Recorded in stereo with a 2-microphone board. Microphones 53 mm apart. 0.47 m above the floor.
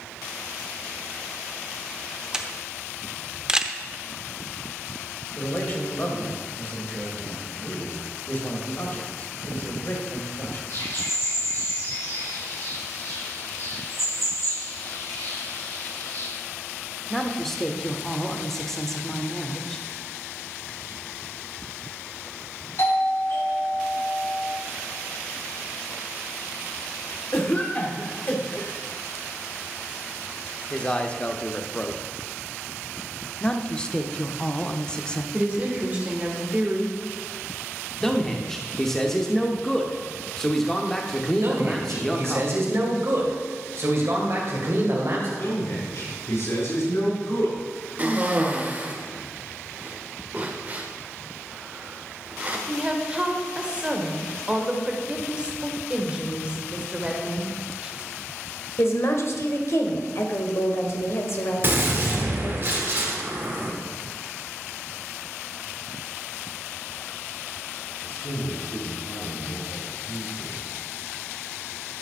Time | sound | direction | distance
2.3 | a camera shutter | 15° right (ahead or behind) | 0.7 m
5.4 | a man speaking | 35° left (ahead or behind) | 2.5 m
10.7 | a bird | 65° left (ahead or behind) | 4 m
17.1 | a woman speaking | 5° left (ahead or behind) | 1.1 m
22.8 | a doorbell | 55° left (ahead or behind) | 3 m
27.3 | a cough | 30° left (ahead or behind) | 1.2 m
30.7 | a man speaking | 25° left (ahead or behind) | 0.9 m
33.4 | a woman speaking | 15° left (ahead or behind) | 0.7 m
35.3 | a woman speaking | 35° right (ahead or behind) | 1.3 m
38.0 | a man speaking | 10° left (ahead or behind) | 0.9 m
41.4 | a man speaking | 55° right (ahead or behind) | 2.5 m
45.4 | a man speaking | 65° left (ahead or behind) | 4 m
48.0 | a cough | 30° right (ahead or behind) | 1.8 m
52.7 | a woman speaking | 20° right (ahead or behind) | 1.7 m
58.8 | a woman speaking | 55° left (ahead or behind) | 1.5 m
61.6 | a gunshot | 45° right (ahead or behind) | 2.5 m
68.0 | a man speaking | 65° left (ahead or behind) | 4.5 m